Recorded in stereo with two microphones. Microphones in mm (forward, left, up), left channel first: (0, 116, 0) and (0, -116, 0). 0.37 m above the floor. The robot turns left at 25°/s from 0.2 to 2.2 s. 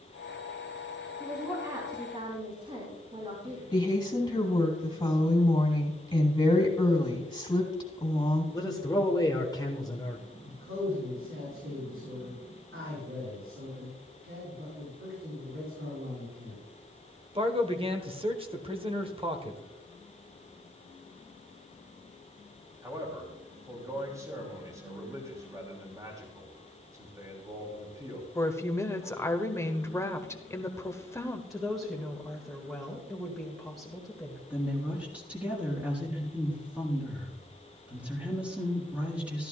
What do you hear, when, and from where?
1.2 s a woman speaking: centre (ahead or behind), 3 m; by 3.6 s 25° right (ahead or behind), 3 m
3.7 s a woman speaking: 20° left (ahead or behind), 3 m
8.5 s a man speaking: 15° left (ahead or behind), 1.2 m
10.4 s a man speaking: 65° right (ahead or behind), 7 m
17.4 s a man speaking: 25° right (ahead or behind), 1.2 m
22.8 s a man speaking: 15° right (ahead or behind), 2.5 m
28.4 s a woman speaking: 10° left (ahead or behind), 1.1 m
31.5 s a woman speaking: centre (ahead or behind), 1.7 m
34.5 s a woman speaking: 5° right (ahead or behind), 4 m